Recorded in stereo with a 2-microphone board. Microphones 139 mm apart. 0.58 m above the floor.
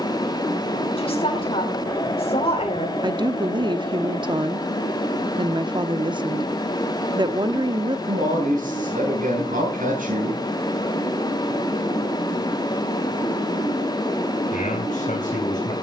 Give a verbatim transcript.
Chisata Sa'ir. I do believe, he went on, and my father listened, that wandering with him. Come on, he said again, I'll catch you. Yeah, since he was not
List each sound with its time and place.
1.0 s a woman speaking: 40° left (ahead or behind), 2 m
3.0 s a woman speaking: 35° right (ahead or behind), 0.7 m
8.1 s a man speaking: 80° right, 5 m
14.5 s a man speaking: 60° left (ahead or behind), 3.5 m